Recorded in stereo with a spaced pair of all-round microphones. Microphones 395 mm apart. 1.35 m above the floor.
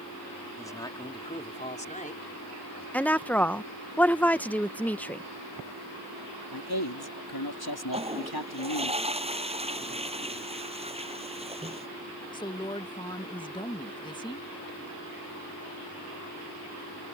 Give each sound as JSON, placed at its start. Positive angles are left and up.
{"t": 0.6, "sound": "a man speaking", "side_deg": 5}
{"t": 2.9, "sound": "a woman speaking", "side_deg": 5}
{"t": 6.5, "sound": "a man speaking", "side_deg": 60}
{"t": 7.9, "sound": "a toilet flushing", "side_deg": -15}
{"t": 12.3, "sound": "a woman speaking", "side_deg": 10}